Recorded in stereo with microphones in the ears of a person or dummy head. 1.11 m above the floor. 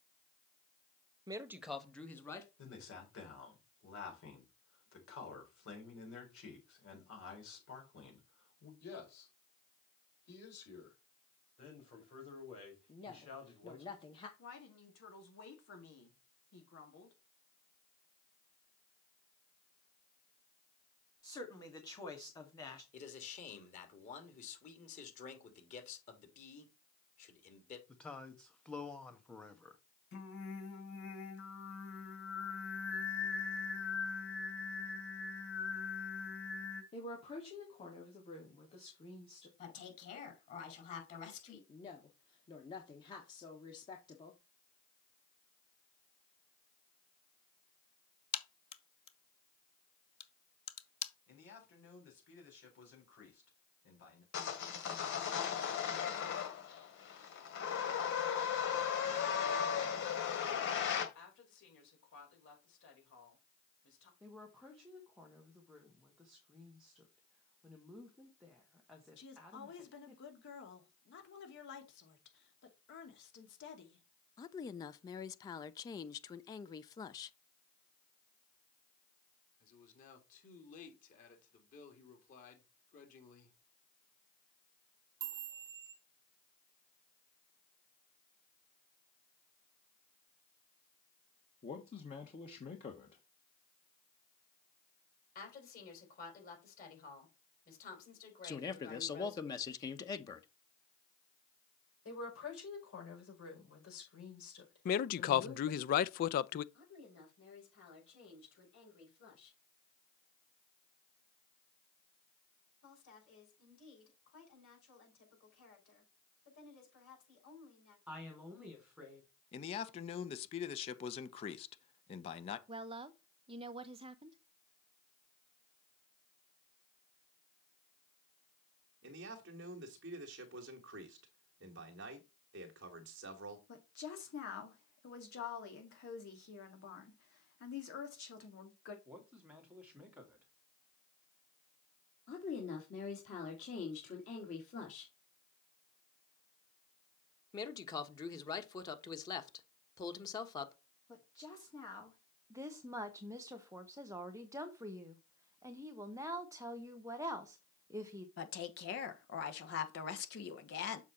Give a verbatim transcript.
Merodukov drew his right. Then they sat down, laughing, the color flaming in their cheeks and eyes sparkling. Yes, he is here. Then from further away, no, he shouted, no, nothing ha- Why didn't you turtles wait for me? He grumbled. Certainly the choice of Nash. It is a shame that one who sweetens his drink with the gifts of the bee should imbib. The tides flow on forever. They were approaching the corner of the room where the screen stood. But take care, or I shall have to rescue you. No, nor nothing half so respectable. In the afternoon, the speed of the ship was increased, and by after the seniors had quietly left the study hall, Miss Tom- they were approaching the corner of the room where the screen stood, when a movement there, as if she has Adam always been a good girl, not one of your light sort, but earnest and steady. Oddly enough, Mary's pallor changed to an angry flush. As it was now too late to add it to the bill, he replied, grudgingly. What does Mantelish make of it? After the seniors had quietly left the study hall, Miss Thompson stood gravely. Soon after this, a welcome message came to Egbert. They were approaching the corner of the room where the screen stood. Merodukov drew his right foot up to it. Oddly enough, Mary's pallor changed to an angry flush. Falstaff is, indeed, quite a natural and typical character, but then it is perhaps the only natural... I am only afraid. In the afternoon, the speed of the ship was increased, and by night... Well, love, you know what has happened? In the afternoon, the speed of the ship was increased, and by night, they had covered several... But just now, it was jolly and cozy here in the barn, and these Earth children were good... What does Mantelish make of it? Oddly enough, Mary's pallor changed to an angry flush. Merodukov drew his right foot up to his left, pulled himself up. But just now, this much Mister Forbes has already done for you, and he will now tell you what else, if he... But take care, or I shall have to rescue you again.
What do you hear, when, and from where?
1.3 s a man speaking: 30° right (ahead or behind), 0.8 m; by 2.5 s 15° left (ahead or behind), 1.7 m
2.6 s a man speaking: 85° left, 4.5 m
8.8 s a man speaking: 65° left (ahead or behind), 5 m
11.6 s a man speaking: 40° left (ahead or behind), 4 m
12.9 s a woman speaking: 25° left (ahead or behind), 1.2 m
14.4 s a woman speaking: 70° left (ahead or behind), 2.5 m
21.2 s a man speaking: 25° left (ahead or behind), 1.8 m
22.9 s a man speaking: 45° left (ahead or behind), 3 m
27.9 s a man speaking: 10° left (ahead or behind), 1.2 m
30.1 s singing: 75° left (ahead or behind), 2.5 m
36.9 s a woman speaking: 35° left (ahead or behind), 2 m
39.6 s a woman speaking: 45° left (ahead or behind), 5 m
41.7 s a woman speaking: 25° left (ahead or behind), 1.2 m
48.3 s a crack: 40° left (ahead or behind), 1.2 m
51.3 s a man speaking: 75° left (ahead or behind), 5 m
54.3 s sawing: 65° left (ahead or behind), 1.7 m
61.1 s a woman speaking: 75° left (ahead or behind), 5.5 m
64.2 s a woman speaking: centre (ahead or behind), 1.6 m
69.2 s a woman speaking: 75° left (ahead or behind), 2.5 m
74.4 s a woman speaking: 20° left (ahead or behind), 0.5 m
79.6 s a man speaking: 50° left (ahead or behind), 3 m
85.2 s a chime: 20° right (ahead or behind), 1.1 m
91.6 s a man speaking: 35° left (ahead or behind), 1.2 m
95.3 s a woman speaking: 55° left (ahead or behind), 4.5 m
98.4 s a man speaking: 25° left (ahead or behind), 0.9 m
102.0 s a woman speaking: 85° left, 5.5 m
104.8 s a man speaking: 55° left (ahead or behind), 0.5 m
106.7 s a woman speaking: 80° left, 5.5 m
112.8 s a woman speaking: 85° left, 6 m
118.1 s a woman speaking: centre (ahead or behind), 3 m
119.5 s a man speaking: 35° left (ahead or behind), 0.7 m
122.7 s a woman speaking: 25° right (ahead or behind), 0.6 m
129.0 s a man speaking: 60° right (ahead or behind), 1.7 m
133.7 s a woman speaking: 65° left (ahead or behind), 2 m
139.1 s a man speaking: 5° right (ahead or behind), 2 m
142.3 s a woman speaking: 45° left (ahead or behind), 1.9 m
147.5 s a man speaking: 20° left (ahead or behind), 1.1 m
151.1 s a woman speaking: 20° left (ahead or behind), 2.5 m
152.5 s a woman speaking: 15° right (ahead or behind), 1.0 m
158.4 s a woman speaking: 60° left (ahead or behind), 1.1 m